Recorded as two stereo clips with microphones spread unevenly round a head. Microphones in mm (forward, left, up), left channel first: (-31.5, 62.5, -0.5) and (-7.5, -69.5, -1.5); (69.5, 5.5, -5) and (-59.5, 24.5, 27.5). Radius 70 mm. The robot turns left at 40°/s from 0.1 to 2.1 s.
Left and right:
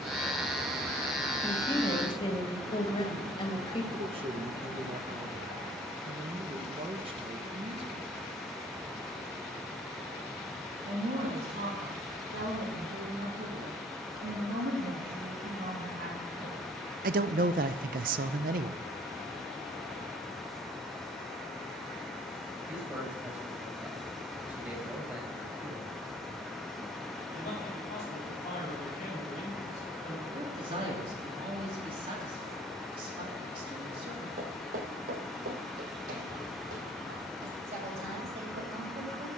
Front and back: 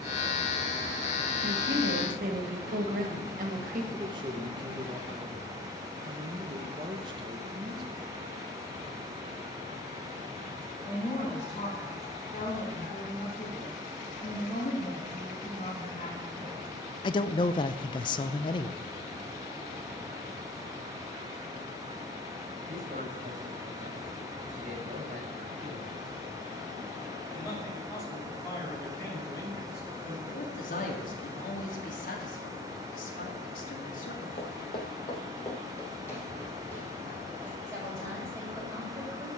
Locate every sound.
1.4 s a woman speaking: straight behind, 2 m; by 3.8 s 150° left, 2 m
3.9 s a man speaking: 125° right, 1.4 m
10.8 s a woman speaking: 60° right, 2.5 m
17.0 s a man speaking: 55° right, 0.6 m
22.6 s a man speaking: 155° right, 5 m
27.3 s a man speaking: 60° left, 5 m
30.2 s a man speaking: 25° right, 3 m
34.4 s footsteps: 65° right, 2 m; by 37.6 s 95° right, 4.5 m
37.7 s a woman speaking: 115° right, 6.5 m